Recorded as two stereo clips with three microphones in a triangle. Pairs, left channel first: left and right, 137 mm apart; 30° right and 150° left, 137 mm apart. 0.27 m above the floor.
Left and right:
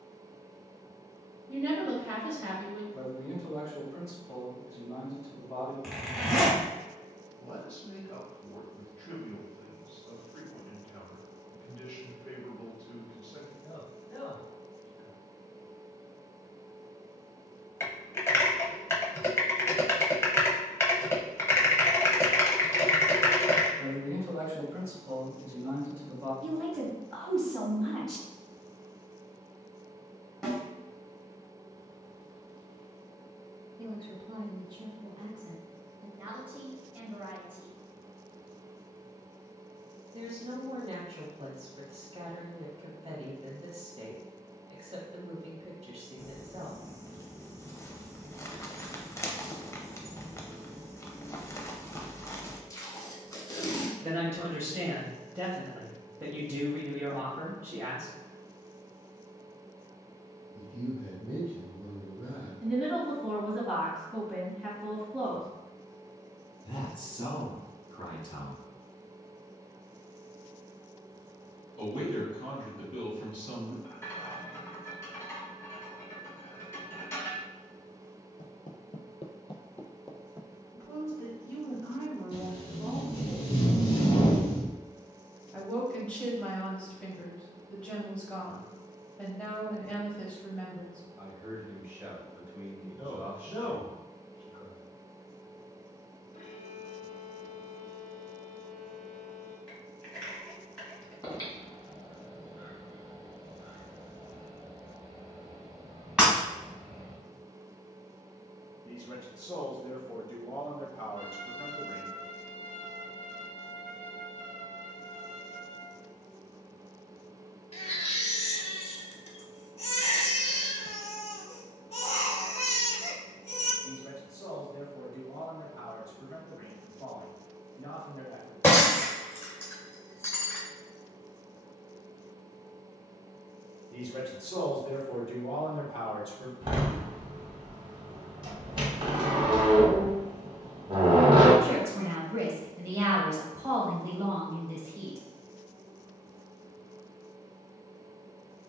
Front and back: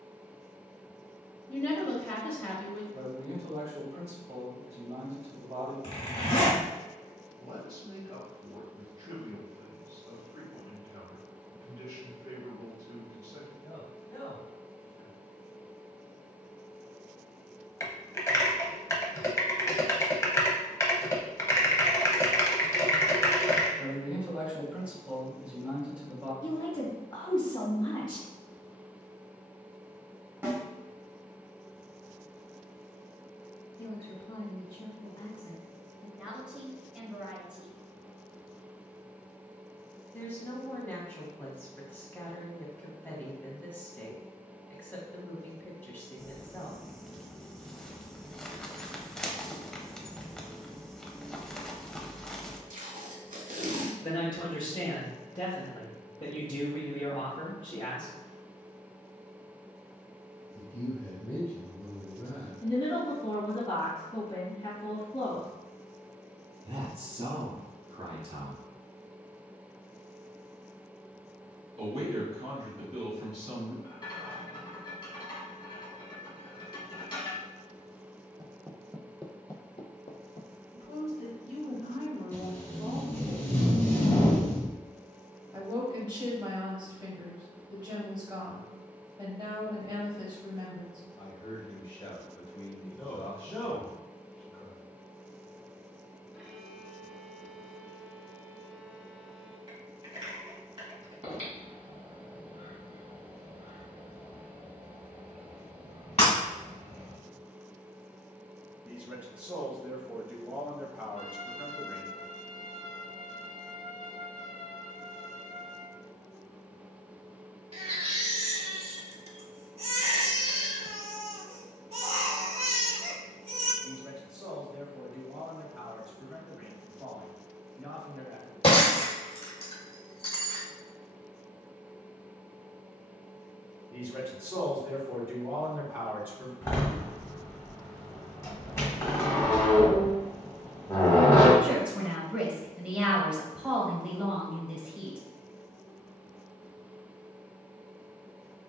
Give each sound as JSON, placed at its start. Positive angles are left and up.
{"t": 1.5, "sound": "a woman speaking", "azimuth_deg": -70, "distance_m": 0.9}
{"t": 2.9, "sound": "a man speaking", "azimuth_deg": 150, "distance_m": 1.9}
{"t": 5.8, "sound": "a zipper", "azimuth_deg": 0, "distance_m": 1.4}
{"t": 7.4, "sound": "a man speaking", "azimuth_deg": 155, "distance_m": 1.4}
{"t": 13.6, "sound": "a man speaking", "azimuth_deg": 25, "distance_m": 1.9}
{"t": 17.8, "sound": "typing on a keyboard", "azimuth_deg": 25, "distance_m": 0.6}
{"t": 23.8, "sound": "a man speaking", "azimuth_deg": -140, "distance_m": 1.7}
{"t": 26.4, "sound": "a woman speaking", "azimuth_deg": 5, "distance_m": 1.8}
{"t": 30.4, "sound": "a snare drum", "azimuth_deg": 170, "distance_m": 1.2}
{"t": 33.8, "sound": "a woman speaking", "azimuth_deg": -60, "distance_m": 1.8}
{"t": 36.2, "sound": "a woman speaking", "azimuth_deg": -145, "distance_m": 1.0}
{"t": 40.1, "sound": "a woman speaking", "azimuth_deg": -90, "distance_m": 1.2}
{"t": 46.2, "sound": "crumpling", "azimuth_deg": 50, "distance_m": 0.5}
{"t": 52.7, "sound": "tape being pulled", "azimuth_deg": 150, "distance_m": 0.7}
{"t": 54.0, "sound": "a man speaking", "azimuth_deg": -20, "distance_m": 1.0}
{"t": 60.5, "sound": "a man speaking", "azimuth_deg": 25, "distance_m": 1.8}
{"t": 62.6, "sound": "a woman speaking", "azimuth_deg": -5, "distance_m": 1.7}
{"t": 66.6, "sound": "a man speaking", "azimuth_deg": 125, "distance_m": 1.4}
{"t": 71.8, "sound": "a man speaking", "azimuth_deg": 125, "distance_m": 2.0}
{"t": 73.8, "sound": "a rattle", "azimuth_deg": 20, "distance_m": 0.8}
{"t": 78.4, "sound": "footsteps", "azimuth_deg": 90, "distance_m": 0.9}
{"t": 80.7, "sound": "a woman speaking", "azimuth_deg": 155, "distance_m": 1.8}
{"t": 82.3, "sound": "tape being pulled", "azimuth_deg": 40, "distance_m": 0.8}
{"t": 85.5, "sound": "a woman speaking", "azimuth_deg": 165, "distance_m": 1.1}
{"t": 91.2, "sound": "a man speaking", "azimuth_deg": -25, "distance_m": 1.1}
{"t": 93.0, "sound": "a man speaking", "azimuth_deg": 55, "distance_m": 1.4}
{"t": 96.3, "sound": "a violin", "azimuth_deg": 65, "distance_m": 0.9}
{"t": 99.7, "sound": "typing on a keyboard", "azimuth_deg": 170, "distance_m": 1.6}
{"t": 101.2, "sound": "breathing", "azimuth_deg": 145, "distance_m": 1.7}
{"t": 106.2, "sound": "breaking glass", "azimuth_deg": -10, "distance_m": 1.2}
{"t": 108.8, "sound": "a man speaking", "azimuth_deg": 85, "distance_m": 1.0}
{"t": 111.2, "sound": "a trumpet", "azimuth_deg": -50, "distance_m": 0.8}
{"t": 117.7, "sound": "a baby crying", "azimuth_deg": 120, "distance_m": 0.6}
{"t": 123.8, "sound": "a man speaking", "azimuth_deg": 75, "distance_m": 1.4}
{"t": 128.6, "sound": "breaking glass", "azimuth_deg": 15, "distance_m": 1.3}
{"t": 133.9, "sound": "a man speaking", "azimuth_deg": 85, "distance_m": 1.3}
{"t": 136.6, "sound": "a door slam", "azimuth_deg": -85, "distance_m": 1.2}
{"t": 141.6, "sound": "a woman speaking", "azimuth_deg": -135, "distance_m": 1.0}